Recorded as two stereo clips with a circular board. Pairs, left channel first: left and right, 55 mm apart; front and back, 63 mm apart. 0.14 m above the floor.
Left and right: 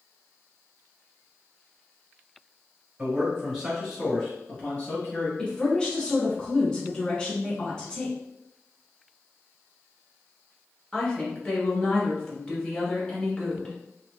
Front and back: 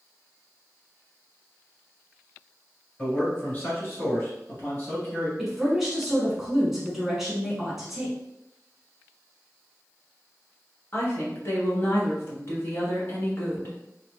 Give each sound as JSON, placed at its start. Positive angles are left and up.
{"t": 3.0, "sound": "a man speaking", "azimuth_deg": -55, "distance_m": 1.9}
{"t": 5.4, "sound": "a woman speaking", "azimuth_deg": 105, "distance_m": 1.0}
{"t": 10.9, "sound": "a woman speaking", "azimuth_deg": 20, "distance_m": 1.5}